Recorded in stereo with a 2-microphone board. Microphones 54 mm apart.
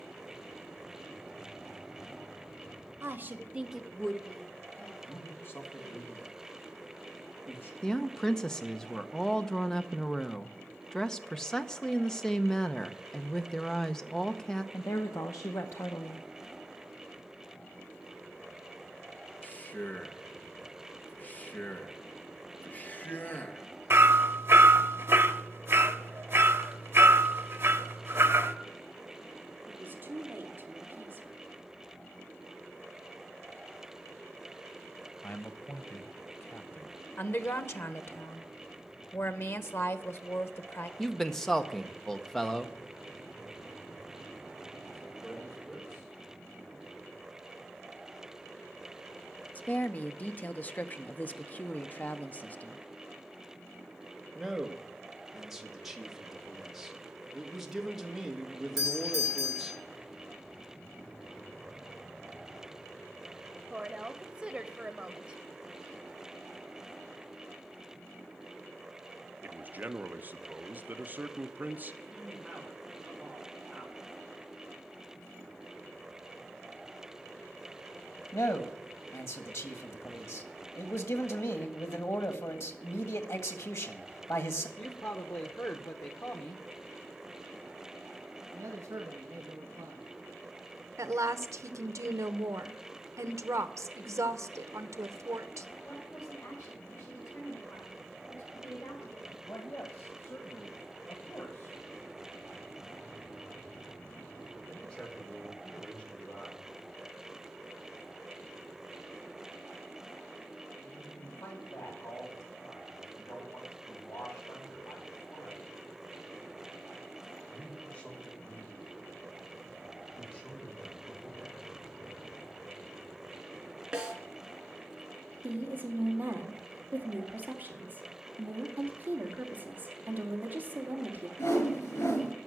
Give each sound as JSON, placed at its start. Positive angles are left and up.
{"t": 3.0, "sound": "a woman speaking", "side_deg": -50, "distance_m": 1.3}
{"t": 5.0, "sound": "a man speaking", "side_deg": 45, "distance_m": 2.0}
{"t": 7.8, "sound": "a woman speaking", "side_deg": 15, "distance_m": 0.8}
{"t": 14.7, "sound": "a woman speaking", "side_deg": 75, "distance_m": 0.8}
{"t": 19.4, "sound": "a man speaking", "side_deg": 35, "distance_m": 1.4}
{"t": 23.9, "sound": "hammering", "side_deg": -50, "distance_m": 0.9}
{"t": 29.6, "sound": "a woman speaking", "side_deg": -35, "distance_m": 2.5}
{"t": 35.2, "sound": "a man speaking", "side_deg": 35, "distance_m": 0.9}
{"t": 37.2, "sound": "a woman speaking", "side_deg": 50, "distance_m": 1.0}
{"t": 41.0, "sound": "a man speaking", "side_deg": 10, "distance_m": 1.0}
{"t": 44.9, "sound": "a man speaking", "side_deg": 0, "distance_m": 3.5}
{"t": 49.5, "sound": "a woman speaking", "side_deg": 30, "distance_m": 0.6}
{"t": 54.4, "sound": "a man speaking", "side_deg": -5, "distance_m": 1.8}
{"t": 58.8, "sound": "a doorbell", "side_deg": 70, "distance_m": 2.5}
{"t": 63.7, "sound": "a woman speaking", "side_deg": -15, "distance_m": 0.7}
{"t": 69.4, "sound": "a man speaking", "side_deg": -35, "distance_m": 0.7}
{"t": 72.1, "sound": "a man speaking", "side_deg": -10, "distance_m": 2.0}
{"t": 78.3, "sound": "a man speaking", "side_deg": 60, "distance_m": 1.8}
{"t": 84.8, "sound": "a woman speaking", "side_deg": 55, "distance_m": 0.9}
{"t": 88.5, "sound": "a man speaking", "side_deg": -75, "distance_m": 2.0}
{"t": 91.0, "sound": "a woman speaking", "side_deg": -70, "distance_m": 0.9}
{"t": 95.8, "sound": "a woman speaking", "side_deg": 70, "distance_m": 5.0}
{"t": 99.4, "sound": "a man speaking", "side_deg": 60, "distance_m": 1.8}
{"t": 104.7, "sound": "a man speaking", "side_deg": 20, "distance_m": 3.5}
{"t": 110.8, "sound": "a man speaking", "side_deg": 70, "distance_m": 7.5}
{"t": 117.5, "sound": "a man speaking", "side_deg": 20, "distance_m": 3.5}
{"t": 123.9, "sound": "a snare drum", "side_deg": -15, "distance_m": 2.5}
{"t": 125.4, "sound": "a woman speaking", "side_deg": -35, "distance_m": 2.0}
{"t": 131.4, "sound": "a whoosh", "side_deg": 75, "distance_m": 5.0}